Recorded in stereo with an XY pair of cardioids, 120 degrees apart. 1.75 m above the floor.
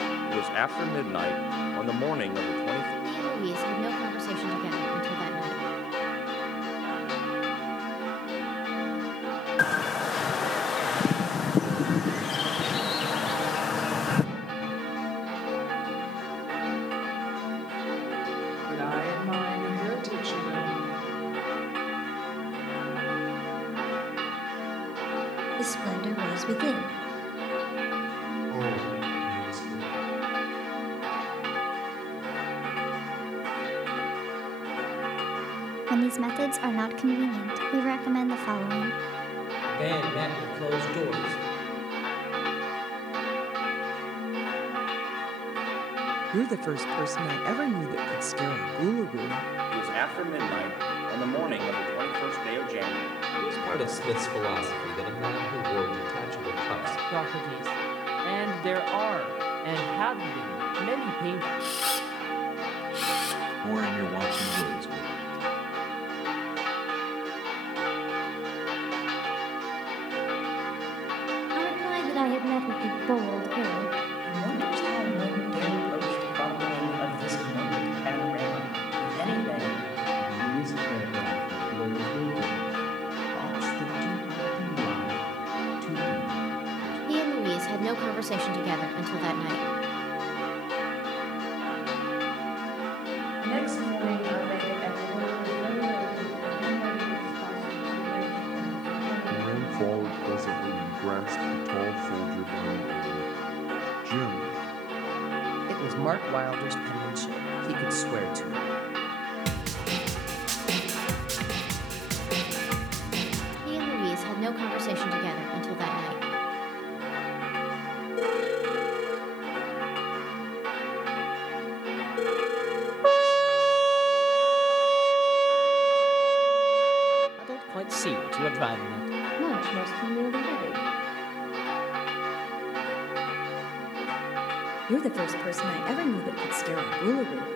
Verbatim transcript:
It was after midnight on the morning of the twenty-fifth. Louise had no conversation together until that night. But I admire your heritage, you know. The splendor was within. When these methods are not convenient, we recommend the following. Band met with closed doors. You're the first person I ever knew that could scare a ghoul-a-goo. It was after midnight on the morning of the twenty-first day of January. It was part of Smith's philosophy that a man who wore detachable cuffs. Socrates. And there are, and have been, many paintings. More in your watching words, Will. I had met with the bold Arab. He wonders how one dare approach the problem of this moment panorama with anything. These paragraphs were the thoughts that do not belong to me. He and Louise had no conversation together until that night. The next morning, I made it at the room ran forward pleasantly and grasped the tall soldier by the arm. Jim. It was Mark Wilder's penmanship. He could swear to it. He and Louise had no conversation together until that night. I don't quite see what you are driving at. Much most merely heavy. You're the first person I ever knew that could scare a ghoul-a-goo.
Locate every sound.
0.3 s a man speaking: 60° left, 0.8 m
3.0 s a woman speaking: 30° right, 1.7 m
9.6 s a bird: 40° left, 1.7 m
18.7 s a woman speaking: 35° right, 5.5 m
25.6 s a woman speaking: 5° right, 2.5 m
28.5 s a man speaking: 55° right, 6.5 m
35.9 s a woman speaking: 25° right, 0.6 m
39.7 s a man speaking: 30° left, 7.5 m
46.3 s a woman speaking: 40° right, 0.6 m
49.7 s a man speaking: 70° right, 3 m
53.4 s a man speaking: 10° left, 4.5 m
57.1 s a man speaking: 55° right, 1.6 m
61.6 s a camera shutter: 35° left, 2 m
63.6 s a man speaking: 30° right, 2.5 m
71.5 s a woman speaking: 40° right, 3 m
74.3 s a woman speaking: 30° left, 8 m
80.2 s a woman speaking: 30° left, 3.5 m
87.1 s a woman speaking: 40° right, 1.8 m
93.4 s a woman speaking: 45° right, 9 m
95.0 s a woman speaking: 45° right, 9 m
99.3 s a man speaking: 70° right, 1.0 m
105.7 s a woman speaking: 70° right, 1.6 m
109.5 s a snare drum: 45° right, 3 m
113.7 s a woman speaking: 40° right, 2 m
118.2 s a phone ringing: 55° left, 2.5 m
123.0 s a trumpet: 20° right, 0.6 m
127.4 s a man speaking: 5° left, 0.6 m
129.4 s a woman speaking: 25° left, 2.5 m
134.9 s a woman speaking: 30° left, 2 m